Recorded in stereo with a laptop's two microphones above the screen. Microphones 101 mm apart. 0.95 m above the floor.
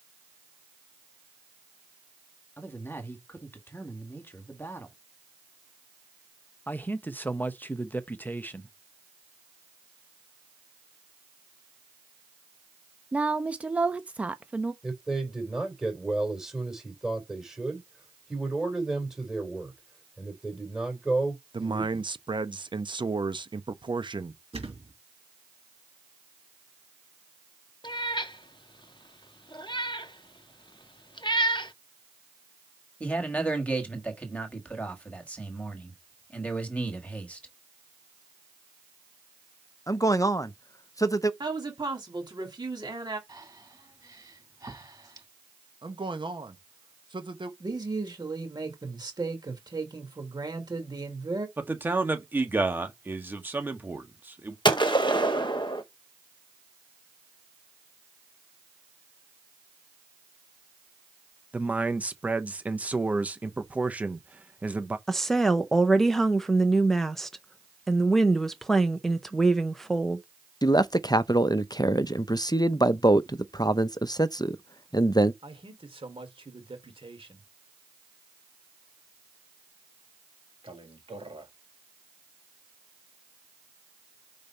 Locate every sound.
2.6 s a man speaking: 20° left (ahead or behind), 2 m
6.7 s a man speaking: 15° left (ahead or behind), 0.5 m
13.1 s a woman speaking: 10° right (ahead or behind), 0.7 m
14.8 s a man speaking: 5° right (ahead or behind), 3.5 m
21.5 s a man speaking: 50° right (ahead or behind), 0.8 m
24.5 s a thud: 70° right (ahead or behind), 2.5 m
27.8 s a cat meowing: 50° left (ahead or behind), 0.6 m
33.0 s a man speaking: 15° left (ahead or behind), 1.3 m
39.9 s a man speaking: 35° left (ahead or behind), 0.6 m
41.4 s a woman speaking: 45° right (ahead or behind), 2.0 m
43.3 s breathing: 35° right (ahead or behind), 4 m
45.8 s a man speaking: 50° right (ahead or behind), 1.3 m
47.6 s a man speaking: 45° right (ahead or behind), 1.8 m
51.6 s a man speaking: 20° right (ahead or behind), 1.7 m
54.6 s a gunshot: 50° left (ahead or behind), 1.1 m
61.5 s a man speaking: 15° right (ahead or behind), 0.9 m
65.1 s a woman speaking: 5° left (ahead or behind), 0.7 m
70.6 s a man speaking: 40° left (ahead or behind), 0.6 m
75.4 s a man speaking: 60° right (ahead or behind), 2.5 m
80.6 s a man speaking: 65° right (ahead or behind), 1.8 m